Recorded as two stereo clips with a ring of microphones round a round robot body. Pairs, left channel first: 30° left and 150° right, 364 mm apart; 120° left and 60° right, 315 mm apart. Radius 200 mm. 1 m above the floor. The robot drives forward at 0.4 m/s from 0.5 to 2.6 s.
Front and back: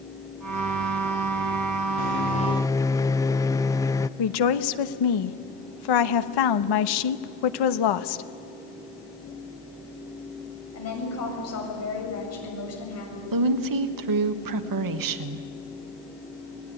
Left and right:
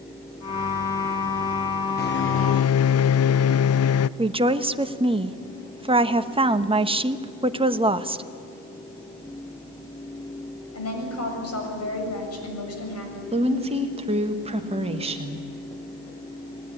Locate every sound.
2.0 s a microwave: 65° left, 0.5 m; by 4.1 s 110° left, 0.5 m
4.2 s a woman speaking: 15° left, 1.1 m
10.7 s a woman speaking: 80° left, 7 m
13.3 s a woman speaking: 130° right, 1.5 m